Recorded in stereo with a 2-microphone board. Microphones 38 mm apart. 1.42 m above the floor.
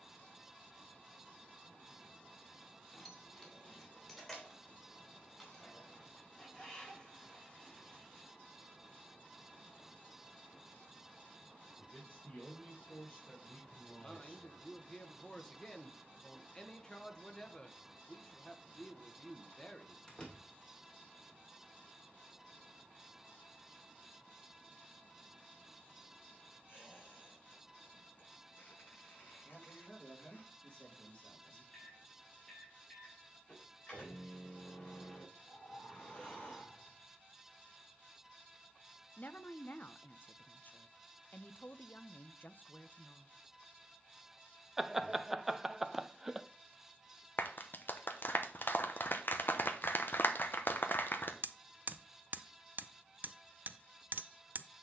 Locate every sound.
2.9 s keys jangling: 15° left (ahead or behind), 2 m
6.2 s a bird: 25° left (ahead or behind), 1.9 m
11.8 s a man speaking: 45° left (ahead or behind), 4.5 m
13.9 s a man speaking: 20° left (ahead or behind), 1.3 m
20.1 s a door slam: 30° left (ahead or behind), 3 m
26.7 s a squeak: 55° left (ahead or behind), 5 m
29.4 s a man speaking: 30° left (ahead or behind), 3 m
31.7 s a microwave: 30° left (ahead or behind), 5.5 m
35.4 s a whoosh: 40° left (ahead or behind), 5.5 m
39.2 s a woman speaking: 55° left (ahead or behind), 0.7 m
44.8 s laughter: 10° right (ahead or behind), 0.6 m
47.4 s a clap: 65° left (ahead or behind), 1.0 m
51.4 s hammering: 50° right (ahead or behind), 0.5 m